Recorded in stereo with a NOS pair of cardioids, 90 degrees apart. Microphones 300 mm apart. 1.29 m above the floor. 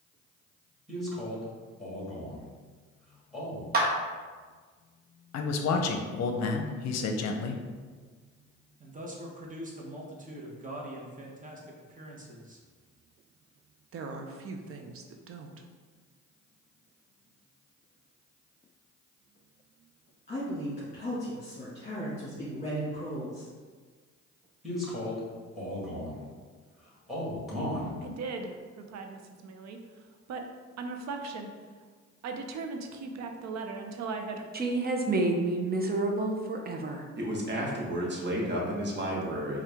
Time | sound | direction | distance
0.9 | a man speaking | straight ahead | 2.0 m
3.7 | a clap | 30° right | 1.1 m
5.3 | a man speaking | 60° left | 0.6 m
8.8 | a man speaking | 25° right | 1.0 m
13.9 | a woman speaking | 45° right | 0.5 m
20.3 | a woman speaking | 20° left | 1.8 m
24.6 | a man speaking | straight ahead | 2.0 m
28.0 | a woman speaking | 60° right | 0.6 m
34.5 | a woman speaking | 30° right | 0.7 m
37.2 | a man speaking | 35° right | 1.1 m